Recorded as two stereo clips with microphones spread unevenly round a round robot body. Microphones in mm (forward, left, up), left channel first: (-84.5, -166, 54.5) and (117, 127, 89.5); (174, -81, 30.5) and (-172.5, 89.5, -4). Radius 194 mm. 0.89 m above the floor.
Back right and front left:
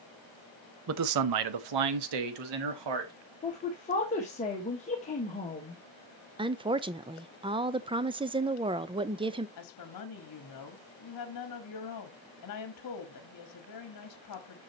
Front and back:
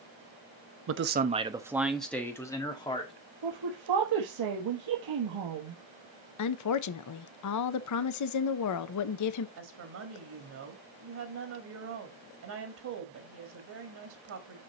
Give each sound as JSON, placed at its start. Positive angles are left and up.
{"t": 0.9, "sound": "a man speaking", "azimuth_deg": 105, "distance_m": 0.7}
{"t": 3.4, "sound": "a woman speaking", "azimuth_deg": 170, "distance_m": 1.2}
{"t": 6.4, "sound": "a woman speaking", "azimuth_deg": -20, "distance_m": 0.6}
{"t": 9.6, "sound": "a woman speaking", "azimuth_deg": -165, "distance_m": 1.4}